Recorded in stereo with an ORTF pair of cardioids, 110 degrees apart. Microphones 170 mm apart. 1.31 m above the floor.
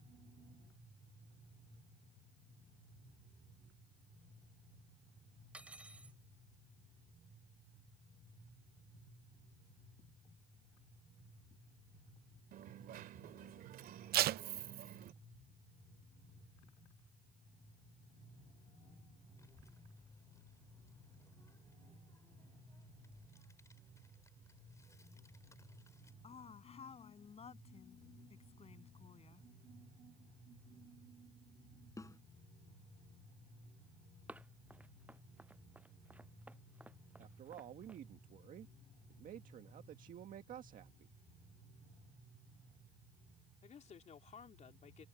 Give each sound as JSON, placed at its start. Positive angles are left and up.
{"t": 5.5, "sound": "cutlery clinking", "azimuth_deg": -10}
{"t": 12.5, "sound": "a dropped coin", "azimuth_deg": -65}
{"t": 14.1, "sound": "tape being pulled", "azimuth_deg": -65}
{"t": 19.4, "sound": "a child speaking", "azimuth_deg": 15}
{"t": 26.2, "sound": "a woman speaking", "azimuth_deg": 35}
{"t": 32.0, "sound": "a snare drum", "azimuth_deg": 20}
{"t": 34.3, "sound": "running footsteps", "azimuth_deg": -10}
{"t": 37.2, "sound": "a man speaking", "azimuth_deg": -55}
{"t": 43.6, "sound": "a woman speaking", "azimuth_deg": 45}